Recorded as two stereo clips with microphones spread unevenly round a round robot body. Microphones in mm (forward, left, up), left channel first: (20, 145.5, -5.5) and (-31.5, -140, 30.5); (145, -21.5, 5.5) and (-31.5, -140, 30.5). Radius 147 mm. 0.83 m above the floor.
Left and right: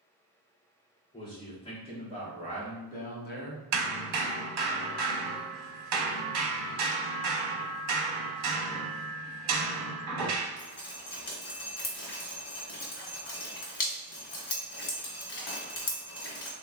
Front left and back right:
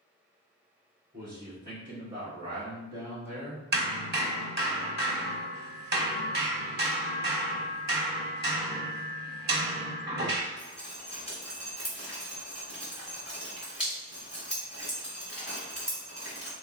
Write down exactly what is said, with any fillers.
Was you thinking about riding down there?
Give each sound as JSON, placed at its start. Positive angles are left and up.
{"t": 1.1, "sound": "a man speaking", "azimuth_deg": 150, "distance_m": 1.9}
{"t": 3.7, "sound": "hammering", "azimuth_deg": -100, "distance_m": 1.1}
{"t": 10.6, "sound": "dripping", "azimuth_deg": 130, "distance_m": 1.4}